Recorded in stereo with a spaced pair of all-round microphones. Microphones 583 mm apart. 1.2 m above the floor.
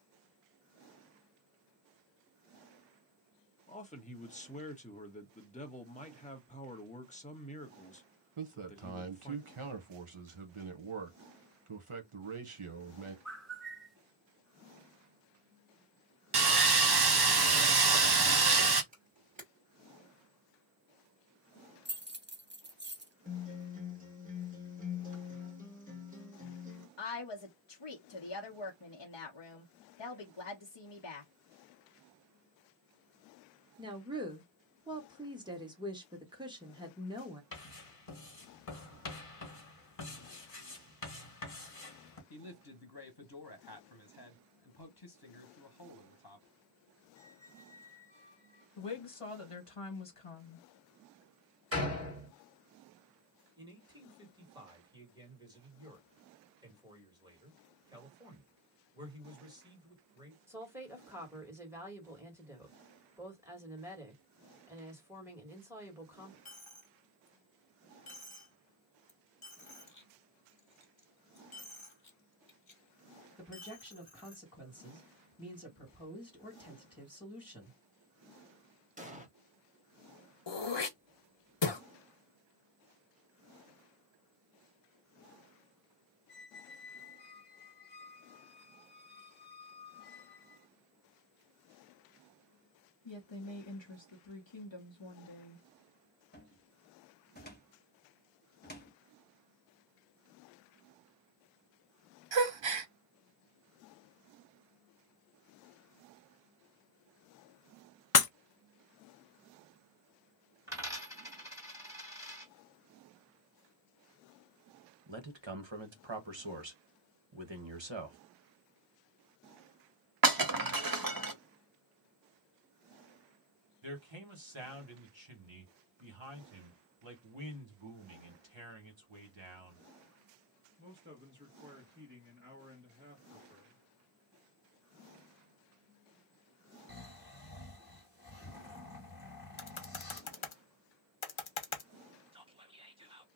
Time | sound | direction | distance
3.7 | a man speaking | 15° left (ahead or behind) | 0.9 m
8.4 | a man speaking | 60° right (ahead or behind) | 0.9 m
13.2 | a bird | centre (ahead or behind) | 0.5 m
16.3 | sawing | 45° right (ahead or behind) | 0.6 m
18.9 | a camera shutter | 15° right (ahead or behind) | 1.8 m
21.9 | keys jangling | 20° right (ahead or behind) | 0.6 m
23.2 | a guitar | 15° right (ahead or behind) | 1.3 m
27.0 | a woman speaking | 50° left (ahead or behind) | 0.8 m
33.8 | a woman speaking | 10° right (ahead or behind) | 1.3 m
37.5 | writing | 70° left (ahead or behind) | 1.3 m
42.3 | a man speaking | 40° left (ahead or behind) | 0.9 m
47.1 | a squeak | 35° right (ahead or behind) | 1.4 m
48.8 | a woman speaking | 65° left (ahead or behind) | 1.3 m
51.7 | a door slam | 25° right (ahead or behind) | 1.6 m
53.6 | a man speaking | 5° right (ahead or behind) | 1.7 m
60.5 | a woman speaking | 5° right (ahead or behind) | 1.6 m
66.5 | a dropped coin | 55° left (ahead or behind) | 1.2 m
73.4 | a man speaking | 5° right (ahead or behind) | 1.9 m
79.0 | an explosion | 15° right (ahead or behind) | 0.8 m
80.5 | throat clearing | 50° left (ahead or behind) | 0.7 m
86.3 | a squeak | 20° left (ahead or behind) | 0.8 m
93.0 | a woman speaking | 50° left (ahead or behind) | 0.8 m
96.3 | a cupboard door | 15° left (ahead or behind) | 1.0 m
102.3 | a gasp | 55° right (ahead or behind) | 0.6 m
108.1 | breaking glass | 45° left (ahead or behind) | 0.5 m
110.7 | a dropped coin | 5° right (ahead or behind) | 1.7 m
115.1 | a man speaking | 50° right (ahead or behind) | 1.0 m
120.2 | breaking glass | 40° right (ahead or behind) | 0.6 m
123.8 | a man speaking | 55° right (ahead or behind) | 1.4 m
130.8 | a man speaking | 20° right (ahead or behind) | 1.2 m
136.9 | snoring | 40° left (ahead or behind) | 1.3 m
139.6 | typing on a keyboard | 60° left (ahead or behind) | 0.7 m
142.3 | whispering | 10° right (ahead or behind) | 0.5 m